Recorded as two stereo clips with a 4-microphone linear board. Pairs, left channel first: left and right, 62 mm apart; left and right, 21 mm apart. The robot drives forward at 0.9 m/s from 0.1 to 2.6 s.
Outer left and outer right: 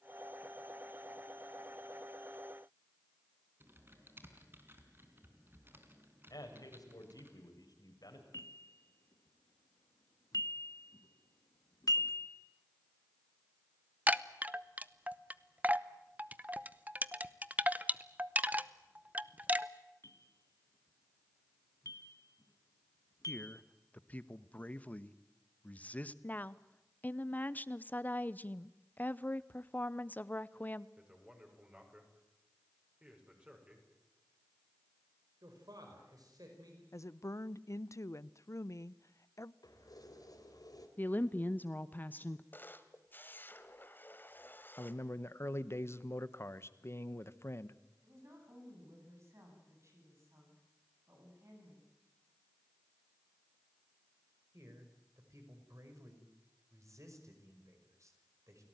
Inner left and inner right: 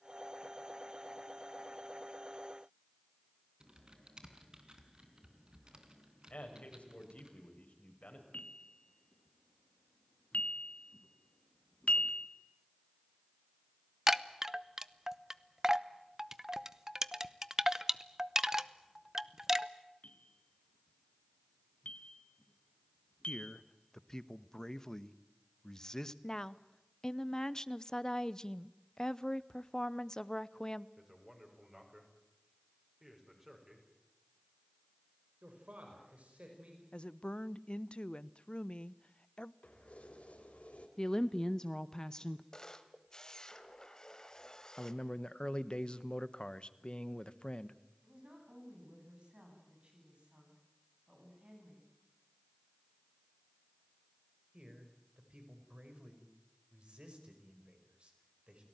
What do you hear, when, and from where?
3.6 s typing on a keyboard: 35° right (ahead or behind), 3.5 m
6.3 s a man speaking: 90° left, 5.5 m
8.3 s a bell: 75° left (ahead or behind), 1.5 m
14.1 s a chime: 25° right (ahead or behind), 0.8 m
20.0 s a bell: 65° left (ahead or behind), 2.5 m
23.3 s a man speaking: 25° left (ahead or behind), 1.0 m
26.2 s a woman speaking: 30° left (ahead or behind), 0.7 m
31.0 s a man speaking: 20° right (ahead or behind), 5.5 m
35.4 s a man speaking: 85° right, 5.5 m
36.9 s a woman speaking: 55° left (ahead or behind), 0.7 m
39.6 s keys jangling: 85° left, 3.5 m
41.0 s a woman speaking: 30° left (ahead or behind), 0.7 m
42.5 s a camera shutter: 30° left (ahead or behind), 1.6 m
44.8 s a man speaking: 45° left (ahead or behind), 1.0 m
48.0 s a woman speaking: 50° right (ahead or behind), 9 m
54.5 s a man speaking: 55° right (ahead or behind), 5.5 m